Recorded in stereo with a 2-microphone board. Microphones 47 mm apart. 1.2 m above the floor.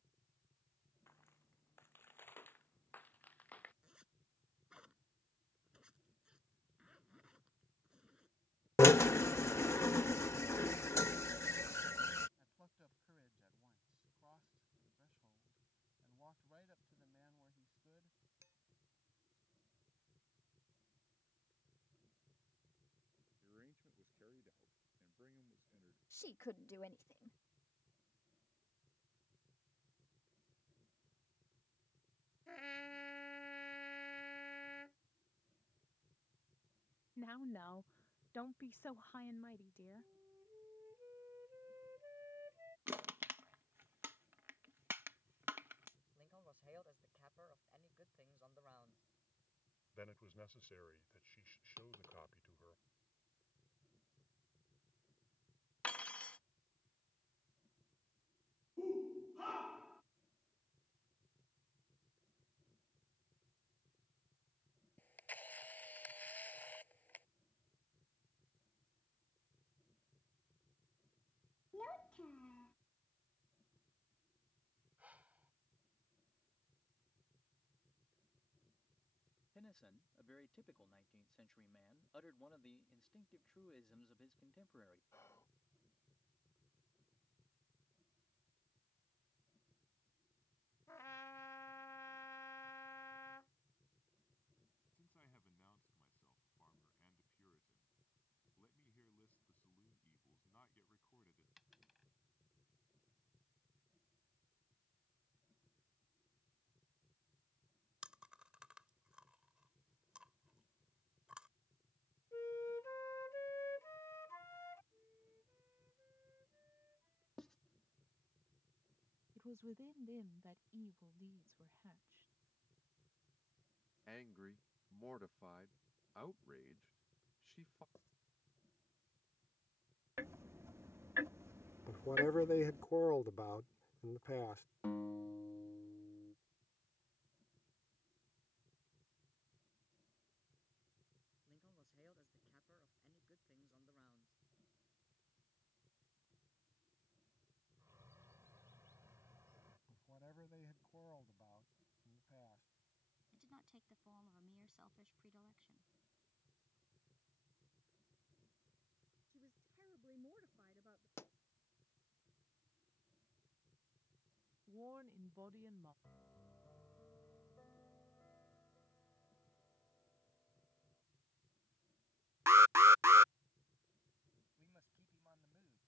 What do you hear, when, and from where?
1.1 s footsteps: 65° left (ahead or behind); by 3.7 s 30° left (ahead or behind)
3.8 s a zipper: 20° right (ahead or behind)
8.8 s a drill: 80° left
12.4 s a man speaking: 15° right (ahead or behind)
18.4 s dishes clattering: 80° right
23.4 s a man speaking: 50° right (ahead or behind)
26.1 s a woman speaking: 80° left
32.5 s a trumpet: 15° left (ahead or behind)
37.2 s a woman speaking: 50° left (ahead or behind)
40.0 s a flute: 65° right (ahead or behind)
42.9 s crushing: 55° right (ahead or behind)
46.1 s a man speaking: 35° right (ahead or behind)
49.9 s a man speaking: 30° left (ahead or behind)
51.8 s a dropped coin: 85° right
55.8 s cutlery clinking: 30° left (ahead or behind)
58.8 s a shout: 10° right (ahead or behind)
65.0 s a camera shutter: 35° left (ahead or behind)
71.7 s a child speaking: 25° left (ahead or behind)
75.0 s breathing: 35° right (ahead or behind)
79.5 s a man speaking: 10° left (ahead or behind)
85.1 s whispering: 80° left
90.9 s a trumpet: 80° left
95.0 s a man speaking: 35° left (ahead or behind)
101.6 s a dropped coin: 5° right (ahead or behind)
108.0 s chewing: 20° right (ahead or behind)
112.3 s a flute: 75° left (ahead or behind)
114.9 s a flute: 55° right (ahead or behind)
117.4 s writing: 10° left (ahead or behind)
119.3 s a woman speaking: 65° right (ahead or behind)
124.1 s a man speaking: 5° left (ahead or behind)
128.0 s writing: 80° left
130.2 s ticking: 65° right (ahead or behind)
131.9 s a man speaking: 70° left (ahead or behind)
134.8 s a guitar: 40° left (ahead or behind)
141.5 s a man speaking: centre (ahead or behind)
147.8 s a bird: 85° right
149.9 s a man speaking: 65° left (ahead or behind)
153.3 s a woman speaking: 15° right (ahead or behind)
159.3 s a woman speaking: 70° right (ahead or behind)
161.2 s a pop: 60° left (ahead or behind)
164.7 s a woman speaking: 60° right (ahead or behind)
166.0 s a piano: 35° left (ahead or behind)
172.5 s an alarm: 70° right (ahead or behind)
174.6 s a man speaking: 55° right (ahead or behind)